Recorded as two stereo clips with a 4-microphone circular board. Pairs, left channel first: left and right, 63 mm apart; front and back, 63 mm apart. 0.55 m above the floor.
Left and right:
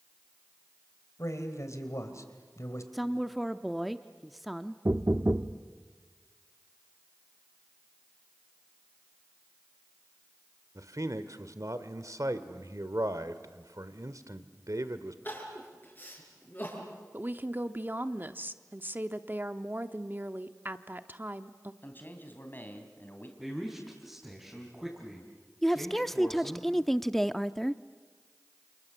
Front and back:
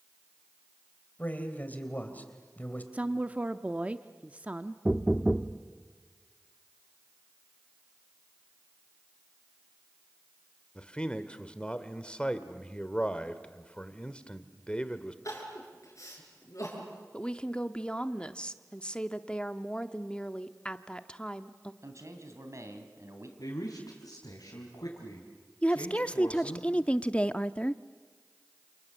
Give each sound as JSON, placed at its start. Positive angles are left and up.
{"t": 1.2, "sound": "a man speaking", "azimuth_deg": 60, "distance_m": 3.0}
{"t": 2.9, "sound": "a woman speaking", "azimuth_deg": 180, "distance_m": 0.6}
{"t": 4.8, "sound": "knocking", "azimuth_deg": -100, "distance_m": 0.8}
{"t": 10.8, "sound": "a man speaking", "azimuth_deg": -70, "distance_m": 1.4}
{"t": 15.2, "sound": "crying", "azimuth_deg": 35, "distance_m": 6.0}
{"t": 17.1, "sound": "a woman speaking", "azimuth_deg": -60, "distance_m": 1.0}
{"t": 21.8, "sound": "a man speaking", "azimuth_deg": 150, "distance_m": 3.0}
{"t": 23.4, "sound": "a man speaking", "azimuth_deg": 0, "distance_m": 4.0}
{"t": 25.6, "sound": "a woman speaking", "azimuth_deg": 15, "distance_m": 0.6}